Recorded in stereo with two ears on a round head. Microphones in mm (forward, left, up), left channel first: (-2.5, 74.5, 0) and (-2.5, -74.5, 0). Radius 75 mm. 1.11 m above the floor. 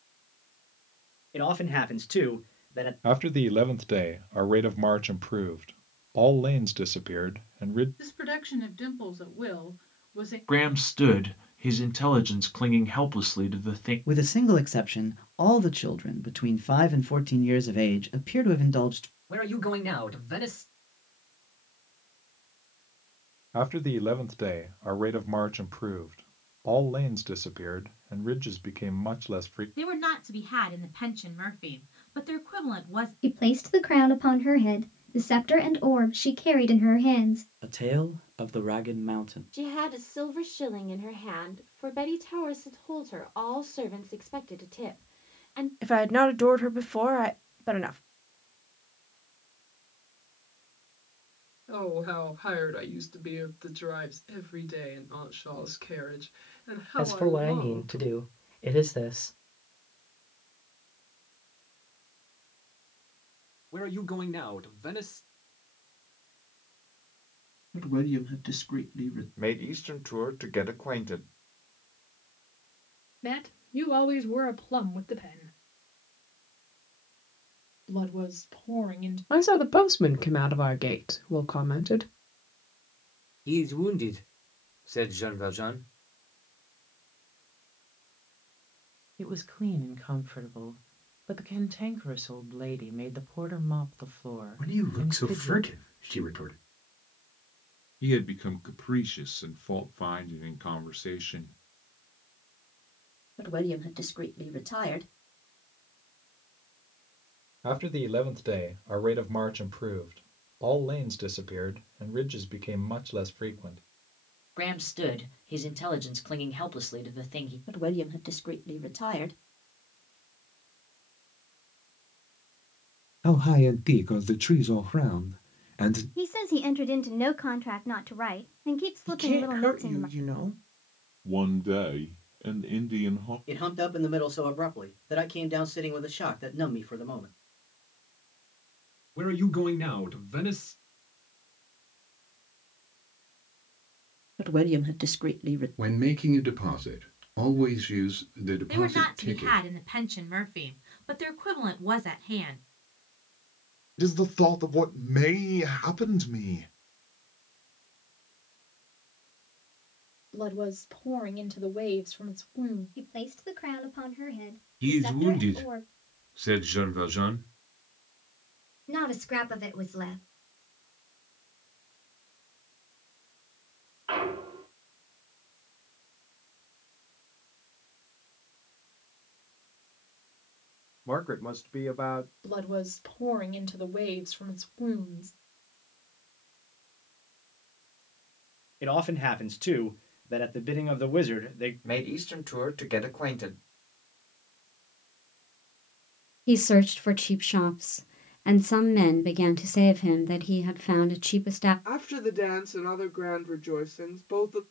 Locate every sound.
1.3 s a man speaking: 35° left (ahead or behind), 1.3 m; by 2.9 s 55° left (ahead or behind), 1.1 m
3.0 s a man speaking: 45° right (ahead or behind), 0.5 m
8.0 s a woman speaking: 70° left (ahead or behind), 2.5 m
10.5 s a man speaking: 5° left (ahead or behind), 1.4 m
14.1 s a man speaking: 50° left (ahead or behind), 0.7 m
19.3 s a man speaking: 80° left, 1.8 m
23.5 s a man speaking: 15° right (ahead or behind), 0.6 m
29.8 s a woman speaking: 70° left (ahead or behind), 2.5 m
33.2 s a woman speaking: 60° left (ahead or behind), 1.0 m
37.6 s a man speaking: 45° right (ahead or behind), 0.7 m
39.5 s a woman speaking: 10° left (ahead or behind), 1.2 m
45.8 s a woman speaking: centre (ahead or behind), 0.5 m
51.7 s a woman speaking: 70° left (ahead or behind), 2.5 m
57.0 s a man speaking: 5° left (ahead or behind), 1.2 m
63.7 s a man speaking: 25° left (ahead or behind), 1.2 m
67.7 s a woman speaking: 70° left (ahead or behind), 2 m
69.4 s a man speaking: 15° left (ahead or behind), 1.2 m
73.2 s a woman speaking: 55° left (ahead or behind), 1.6 m
77.9 s a woman speaking: 40° left (ahead or behind), 1.6 m
79.3 s a woman speaking: 25° left (ahead or behind), 0.6 m
83.5 s a man speaking: 20° left (ahead or behind), 1.0 m
89.2 s a woman speaking: 10° right (ahead or behind), 0.9 m
94.6 s a man speaking: 30° left (ahead or behind), 2.5 m
98.0 s a man speaking: 80° left, 0.7 m
103.4 s a woman speaking: 25° left (ahead or behind), 2.5 m
107.6 s a man speaking: 25° right (ahead or behind), 1.0 m
114.6 s a man speaking: 40° left (ahead or behind), 1.6 m
117.7 s a woman speaking: 35° left (ahead or behind), 1.2 m
123.2 s a man speaking: 45° left (ahead or behind), 0.8 m
126.2 s a woman speaking: 15° left (ahead or behind), 0.8 m
129.1 s a woman speaking: 60° right (ahead or behind), 1.1 m
131.2 s a man speaking: 30° right (ahead or behind), 0.6 m
133.5 s a man speaking: 40° left (ahead or behind), 1.7 m
139.2 s a man speaking: 45° left (ahead or behind), 2.5 m
144.4 s a woman speaking: 50° right (ahead or behind), 0.7 m
145.8 s a man speaking: 60° right (ahead or behind), 0.9 m
148.7 s a woman speaking: 65° right (ahead or behind), 1.1 m
154.0 s a man speaking: 75° left (ahead or behind), 1.2 m
160.3 s a woman speaking: 45° left (ahead or behind), 2 m
163.0 s a woman speaking: 40° left (ahead or behind), 1.8 m
164.8 s a man speaking: 75° right (ahead or behind), 1.1 m
168.9 s a woman speaking: 60° left (ahead or behind), 2.5 m
174.1 s a clunk: 25° right (ahead or behind), 0.6 m
181.1 s a man speaking: 10° left (ahead or behind), 0.6 m
182.4 s a woman speaking: 65° left (ahead or behind), 2.5 m
188.8 s a man speaking: 45° left (ahead or behind), 1.0 m
191.8 s a man speaking: 35° left (ahead or behind), 2.5 m
196.5 s a woman speaking: 50° left (ahead or behind), 0.8 m
201.8 s a woman speaking: 50° left (ahead or behind), 2 m